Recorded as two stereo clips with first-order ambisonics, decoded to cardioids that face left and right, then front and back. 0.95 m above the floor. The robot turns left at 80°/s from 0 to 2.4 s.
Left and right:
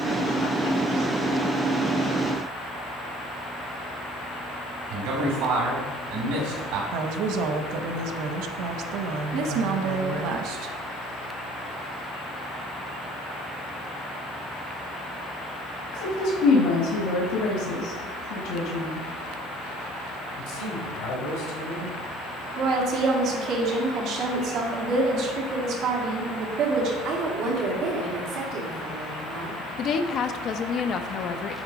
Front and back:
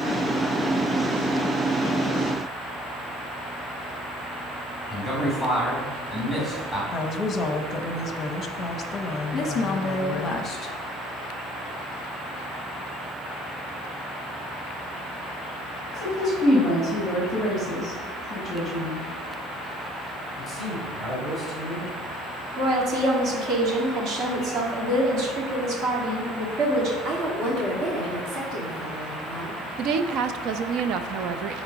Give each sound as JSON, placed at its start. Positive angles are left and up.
{"t": 4.9, "sound": "a man speaking", "azimuth_deg": -100, "distance_m": 2.5}
{"t": 6.9, "sound": "a woman speaking", "azimuth_deg": -65, "distance_m": 0.8}
{"t": 9.3, "sound": "a woman speaking", "azimuth_deg": -60, "distance_m": 0.8}
{"t": 15.9, "sound": "a woman speaking", "azimuth_deg": 80, "distance_m": 1.8}
{"t": 20.4, "sound": "a man speaking", "azimuth_deg": 90, "distance_m": 3.0}
{"t": 22.6, "sound": "a woman speaking", "azimuth_deg": -135, "distance_m": 1.9}
{"t": 27.1, "sound": "a woman speaking", "azimuth_deg": -130, "distance_m": 2.0}
{"t": 29.8, "sound": "a woman speaking", "azimuth_deg": 145, "distance_m": 0.5}